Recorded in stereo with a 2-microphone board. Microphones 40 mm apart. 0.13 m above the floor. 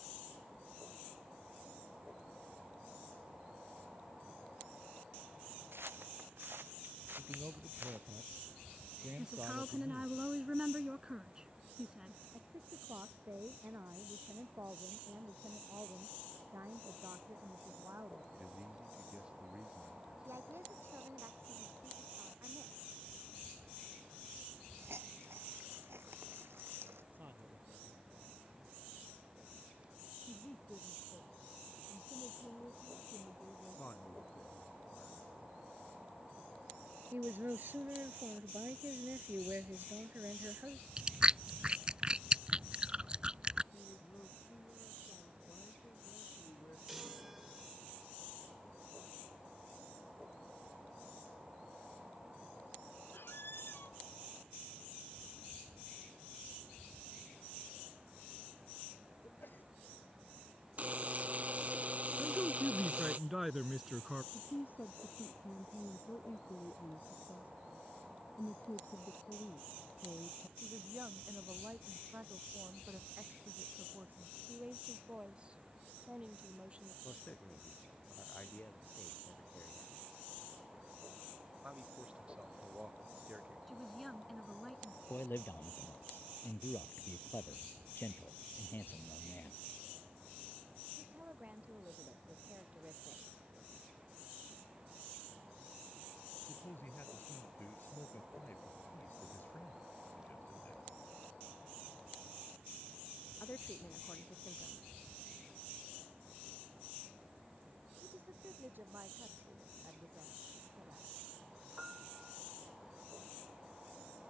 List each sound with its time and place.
5.7 s footsteps: 70° right (ahead or behind); by 8.1 s 45° right (ahead or behind)
7.2 s a man speaking: 50° right (ahead or behind)
9.2 s a woman speaking: 20° right (ahead or behind)
12.3 s a woman speaking: 65° right (ahead or behind)
18.3 s a man speaking: 20° right (ahead or behind)
20.2 s a woman speaking: 80° right
24.8 s a hiss: 75° right (ahead or behind)
27.1 s a man speaking: 50° right (ahead or behind)
30.3 s a woman speaking: 25° left (ahead or behind)
33.7 s a man speaking: 35° left (ahead or behind)
37.1 s a woman speaking: 55° right (ahead or behind)
41.0 s chewing: 25° right (ahead or behind)
43.7 s a woman speaking: 75° left (ahead or behind)
46.9 s a chime: 10° right (ahead or behind)
53.1 s a squeak: 60° left (ahead or behind)
59.2 s a sneeze: 55° left (ahead or behind)
60.8 s a buzzer: 40° right (ahead or behind)
62.2 s a man speaking: 5° right (ahead or behind)
64.3 s a woman speaking: 55° left (ahead or behind)
70.6 s a woman speaking: 40° right (ahead or behind)
74.5 s a woman speaking: 30° right (ahead or behind)
77.0 s a man speaking: 40° left (ahead or behind)
81.6 s a man speaking: 25° right (ahead or behind)
83.7 s a woman speaking: centre (ahead or behind)
85.1 s a man speaking: 60° left (ahead or behind)
91.0 s a woman speaking: 35° right (ahead or behind)
96.5 s a man speaking: 55° left (ahead or behind)
103.4 s a woman speaking: 55° left (ahead or behind)
108.0 s a woman speaking: 55° right (ahead or behind)
111.8 s a piano: 20° right (ahead or behind)